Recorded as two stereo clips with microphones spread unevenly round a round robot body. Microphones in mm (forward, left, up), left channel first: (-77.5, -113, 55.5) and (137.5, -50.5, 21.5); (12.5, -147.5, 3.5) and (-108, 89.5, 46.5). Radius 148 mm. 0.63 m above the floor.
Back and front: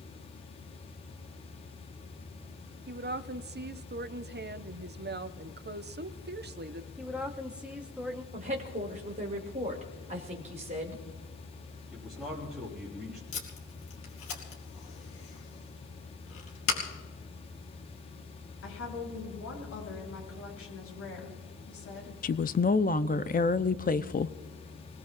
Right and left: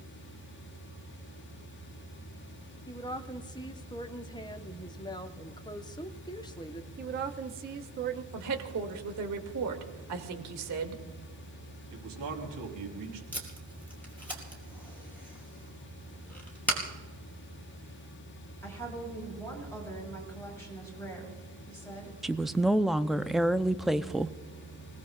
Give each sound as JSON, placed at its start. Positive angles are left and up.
{"t": 2.9, "sound": "a woman speaking", "azimuth_deg": 0, "distance_m": 0.9}
{"t": 7.0, "sound": "a woman speaking", "azimuth_deg": 80, "distance_m": 0.9}
{"t": 8.3, "sound": "a woman speaking", "azimuth_deg": 80, "distance_m": 2.0}
{"t": 11.9, "sound": "a man speaking", "azimuth_deg": 100, "distance_m": 5.0}
{"t": 13.3, "sound": "tape being pulled", "azimuth_deg": -150, "distance_m": 4.5}
{"t": 18.6, "sound": "a woman speaking", "azimuth_deg": -140, "distance_m": 7.0}
{"t": 22.2, "sound": "a woman speaking", "azimuth_deg": -135, "distance_m": 0.6}